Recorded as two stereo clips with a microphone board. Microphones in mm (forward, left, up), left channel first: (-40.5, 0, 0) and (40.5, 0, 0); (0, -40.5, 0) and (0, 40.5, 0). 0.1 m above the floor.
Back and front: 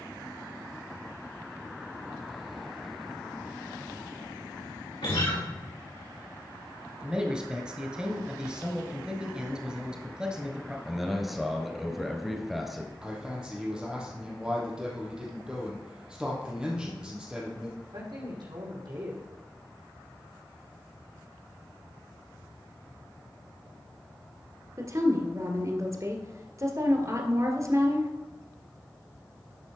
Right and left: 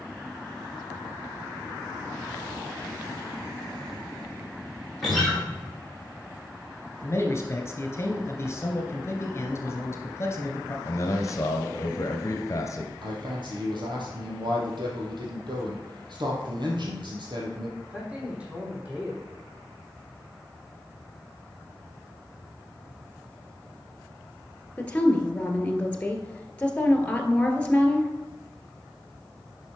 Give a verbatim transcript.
In many respects, the attainment of these somewhat conflicting ends was the most perplexing of the problems. And then I saw that over every facet. I fancy he was asking him why the devil he didn't go and stop the engines instead of making... Affecting the tone of gaiety. But tell me, Robin Ingoldsby, dost thou know aught more of this matter?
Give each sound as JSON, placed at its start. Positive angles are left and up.
{"t": 5.0, "sound": "a guitar", "azimuth_deg": 180, "distance_m": 3.0}
{"t": 7.0, "sound": "a man speaking", "azimuth_deg": -70, "distance_m": 1.6}
{"t": 10.8, "sound": "a man speaking", "azimuth_deg": -85, "distance_m": 1.4}
{"t": 13.0, "sound": "a man speaking", "azimuth_deg": 80, "distance_m": 3.0}
{"t": 17.8, "sound": "a man speaking", "azimuth_deg": 15, "distance_m": 4.0}
{"t": 24.8, "sound": "a woman speaking", "azimuth_deg": -25, "distance_m": 1.6}